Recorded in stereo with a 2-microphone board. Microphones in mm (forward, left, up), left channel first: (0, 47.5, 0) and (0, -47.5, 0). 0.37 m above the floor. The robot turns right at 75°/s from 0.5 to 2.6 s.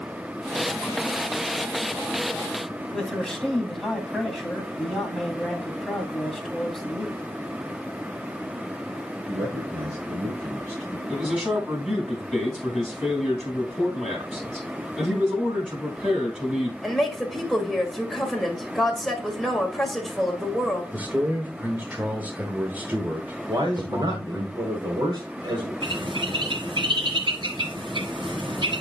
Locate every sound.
2.9 s a man speaking: 5° left (ahead or behind), 2.5 m
9.3 s a man speaking: 25° right (ahead or behind), 4 m
11.1 s a man speaking: 5° right (ahead or behind), 4 m
16.8 s a woman speaking: 5° left (ahead or behind), 1.9 m
20.9 s a man speaking: 20° right (ahead or behind), 1.1 m
23.5 s a man speaking: 50° right (ahead or behind), 1.9 m
25.8 s a bird: 55° right (ahead or behind), 1.5 m